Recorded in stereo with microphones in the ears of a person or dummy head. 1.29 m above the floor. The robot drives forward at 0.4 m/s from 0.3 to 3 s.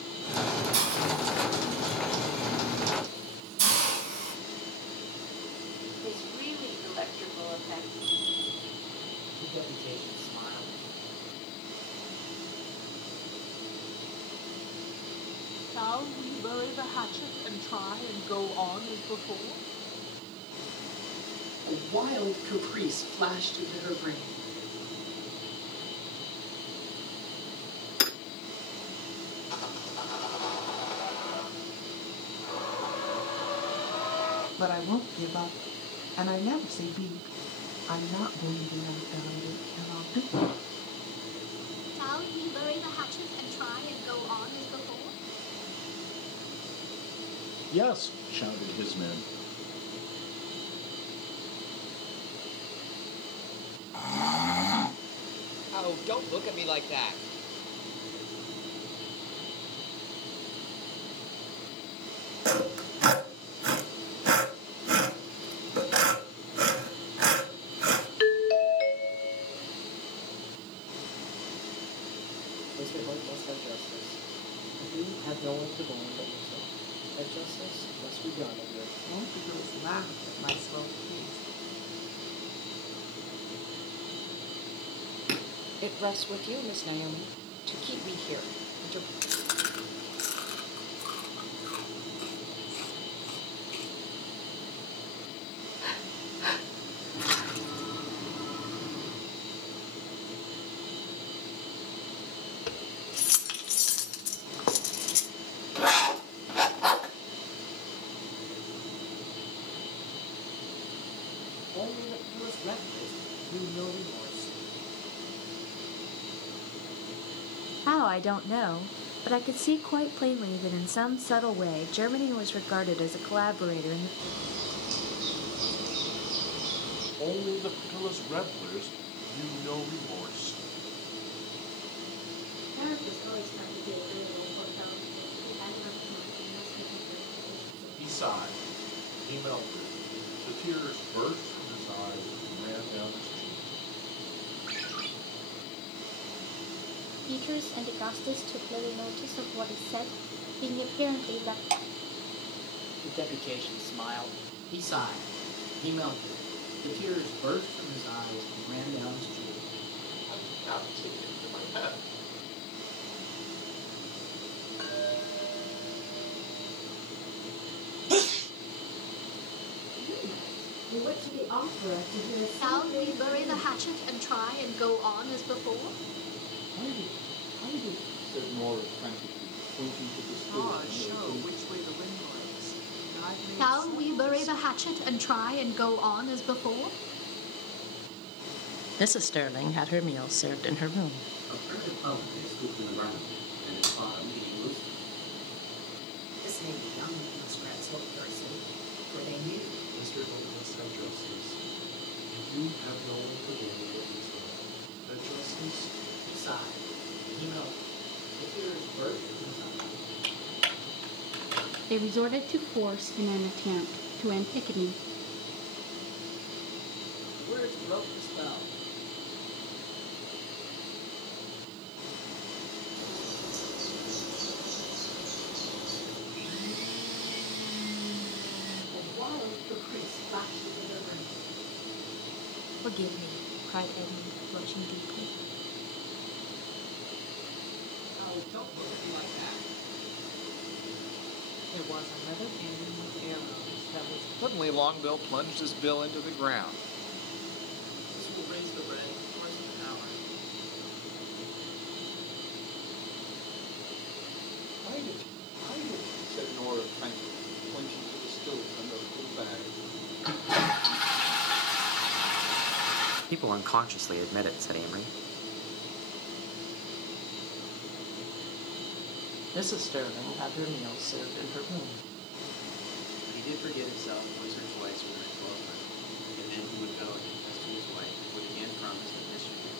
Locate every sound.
0.7 s a hiss: 85° right, 5.5 m; by 4.3 s 75° right (ahead or behind), 5.5 m
6.0 s a woman speaking: 15° right (ahead or behind), 4 m
8.0 s a bell: 80° right, 3 m
9.4 s a man speaking: 75° right (ahead or behind), 7 m
15.7 s a woman speaking: 25° left (ahead or behind), 1.2 m
21.7 s a woman speaking: 70° right (ahead or behind), 3.5 m
28.0 s hammering: 60° left (ahead or behind), 2.5 m
29.5 s sawing: 30° left (ahead or behind), 3 m
34.6 s a woman speaking: 80° left, 1.4 m
40.3 s a thud: 35° left (ahead or behind), 2 m
42.0 s a woman speaking: 80° left, 1.9 m
47.7 s a man speaking: 80° left, 0.9 m
53.9 s snoring: 15° left (ahead or behind), 0.5 m
55.7 s a man speaking: 35° left (ahead or behind), 1.0 m
62.5 s sawing: 70° right (ahead or behind), 1.7 m
68.2 s a doorbell: 40° left (ahead or behind), 0.9 m
72.8 s a man speaking: 15° right (ahead or behind), 2.5 m
79.0 s a woman speaking: 60° left (ahead or behind), 1.5 m
80.5 s tapping: 80° right, 5 m
85.8 s a woman speaking: 30° right (ahead or behind), 1.0 m
89.2 s chewing: 60° left (ahead or behind), 1.4 m
95.8 s breathing: 15° left (ahead or behind), 3.5 m
97.1 s a splash: 10° left (ahead or behind), 1.8 m
102.7 s keys jangling: 70° left (ahead or behind), 1.5 m
105.8 s writing: 5° left (ahead or behind), 2 m
111.7 s a man speaking: 40° left (ahead or behind), 1.9 m
117.9 s a woman speaking: 70° left (ahead or behind), 0.6 m
124.2 s a bird: 75° right (ahead or behind), 6 m
127.2 s a man speaking: 15° left (ahead or behind), 1.6 m
132.8 s a woman speaking: 85° right, 7 m
138.0 s a man speaking: 60° right (ahead or behind), 5.5 m
144.7 s a ringtone: 80° right, 5 m
147.3 s a woman speaking: 15° right (ahead or behind), 0.8 m
151.7 s dripping: 35° right (ahead or behind), 0.6 m
153.0 s a man speaking: 5° left (ahead or behind), 2 m
154.7 s a man speaking: 80° right, 2.0 m
160.3 s a man speaking: 35° left (ahead or behind), 3.5 m
164.8 s a chime: 10° right (ahead or behind), 3.5 m
168.1 s a sneeze: 35° right (ahead or behind), 0.5 m
170.0 s a woman speaking: 65° right (ahead or behind), 6 m
172.6 s a woman speaking: 80° left, 1.8 m
176.8 s a man speaking: 20° right (ahead or behind), 1.8 m
180.5 s a woman speaking: 70° right (ahead or behind), 1.6 m
183.6 s a woman speaking: 85° left, 1.3 m
189.0 s a woman speaking: 55° left (ahead or behind), 0.5 m
191.5 s a man speaking: 80° right, 5.5 m
193.8 s a clap: 80° right, 5.5 m
196.4 s a woman speaking: 45° right (ahead or behind), 3.5 m
199.9 s a man speaking: 90° right, 5 m
206.2 s a man speaking: 75° right (ahead or behind), 6.5 m
209.8 s typing on a keyboard: 75° right (ahead or behind), 2.5 m
211.9 s a woman speaking: 50° right (ahead or behind), 0.6 m
217.4 s a man speaking: 75° left (ahead or behind), 2 m
222.9 s a bird: 65° right (ahead or behind), 6 m
226.3 s a blender: 70° right (ahead or behind), 4 m
228.9 s a woman speaking: 85° right, 5 m
232.8 s a woman speaking: 85° left, 1.1 m
238.2 s a man speaking: 80° right, 7 m
241.7 s a woman speaking: 30° left (ahead or behind), 1.9 m
244.4 s a man speaking: 60° left (ahead or behind), 0.8 m
248.2 s a man speaking: 80° right, 5.5 m
254.8 s a man speaking: 20° right (ahead or behind), 4 m
260.2 s a toilet flushing: centre (ahead or behind), 3 m
263.3 s a man speaking: 65° right (ahead or behind), 0.5 m
269.5 s a woman speaking: 15° right (ahead or behind), 1.5 m
273.3 s a man speaking: 80° left, 1.6 m